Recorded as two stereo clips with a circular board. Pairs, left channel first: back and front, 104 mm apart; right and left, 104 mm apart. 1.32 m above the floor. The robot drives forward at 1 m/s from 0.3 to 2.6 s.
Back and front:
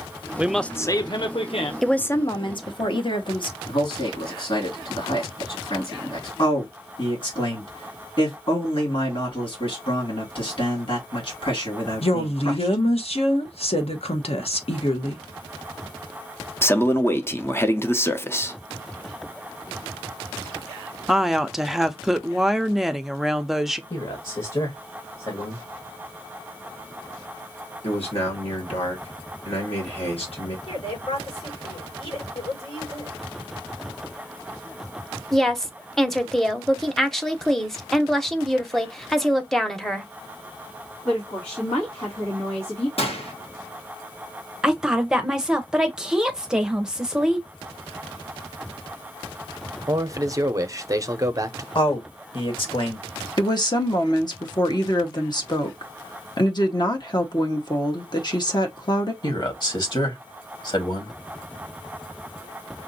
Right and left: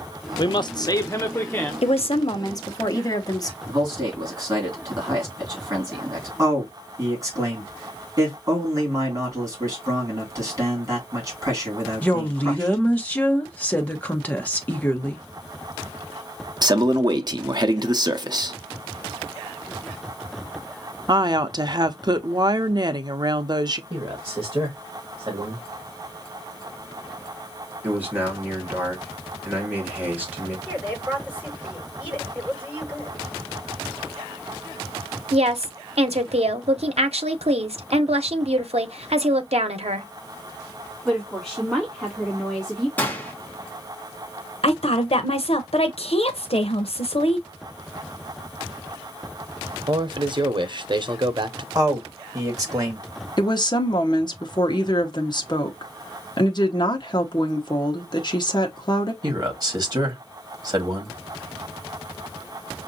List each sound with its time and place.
0.4 s a man speaking: 70° right, 0.6 m; by 1.7 s 160° right, 1.3 m
1.8 s a woman speaking: 90° right, 0.6 m; by 3.6 s 145° right, 1.0 m
3.7 s a man speaking: 150° left, 2.5 m
6.4 s a man speaking: 145° left, 2.5 m
12.0 s a woman speaking: 165° right, 1.0 m
16.6 s a man speaking: 120° left, 0.7 m
21.1 s a woman speaking: 85° left, 0.6 m
23.9 s a man speaking: 140° left, 1.6 m
27.8 s a man speaking: 165° left, 1.6 m
30.7 s a woman speaking: 165° left, 4.5 m
35.3 s a woman speaking: 95° left, 0.8 m
41.0 s a woman speaking: straight behind, 2.0 m
43.0 s a gunshot: 165° right, 1.0 m
44.6 s a woman speaking: 85° right, 0.7 m
49.9 s a man speaking: 55° left, 0.7 m
51.8 s a man speaking: 145° left, 1.5 m
53.4 s a woman speaking: 135° right, 0.9 m
59.2 s a man speaking: 140° left, 1.7 m